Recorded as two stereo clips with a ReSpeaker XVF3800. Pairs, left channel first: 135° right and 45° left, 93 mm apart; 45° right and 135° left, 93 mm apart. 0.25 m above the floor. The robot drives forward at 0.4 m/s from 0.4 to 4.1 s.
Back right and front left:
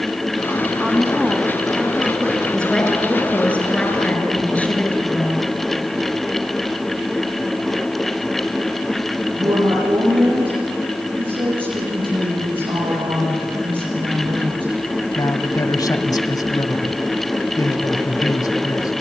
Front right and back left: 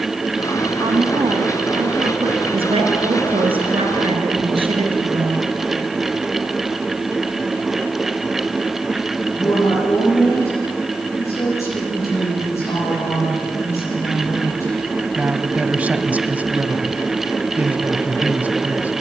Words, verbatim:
On call, is ready to close traffic in the city area. Buona Uomo starts to continue his hour-long defense of my land. God, the better sentence is literally.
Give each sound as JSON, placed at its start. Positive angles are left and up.
{"t": 0.8, "sound": "a woman speaking", "azimuth_deg": 125, "distance_m": 2.5}
{"t": 2.5, "sound": "a woman speaking", "azimuth_deg": 145, "distance_m": 4.0}
{"t": 9.3, "sound": "a woman speaking", "azimuth_deg": 15, "distance_m": 7.5}
{"t": 15.2, "sound": "a man speaking", "azimuth_deg": -155, "distance_m": 1.5}